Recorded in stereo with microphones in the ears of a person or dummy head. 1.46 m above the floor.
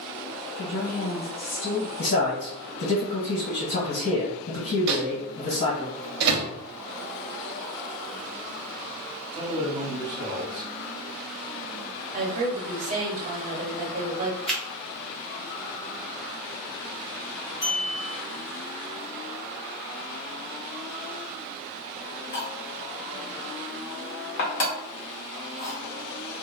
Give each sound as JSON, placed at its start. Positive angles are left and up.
{"t": 0.6, "sound": "a woman speaking", "side_deg": 50, "distance_m": 1.4}
{"t": 2.0, "sound": "a man speaking", "side_deg": 50, "distance_m": 1.4}
{"t": 4.9, "sound": "a microwave", "side_deg": -55, "distance_m": 0.7}
{"t": 9.3, "sound": "a man speaking", "side_deg": -35, "distance_m": 1.2}
{"t": 12.1, "sound": "a woman speaking", "side_deg": -45, "distance_m": 0.9}
{"t": 14.5, "sound": "a finger snap", "side_deg": 0, "distance_m": 1.0}
{"t": 17.6, "sound": "a clink", "side_deg": 20, "distance_m": 1.6}
{"t": 22.3, "sound": "cutlery clinking", "side_deg": 45, "distance_m": 0.8}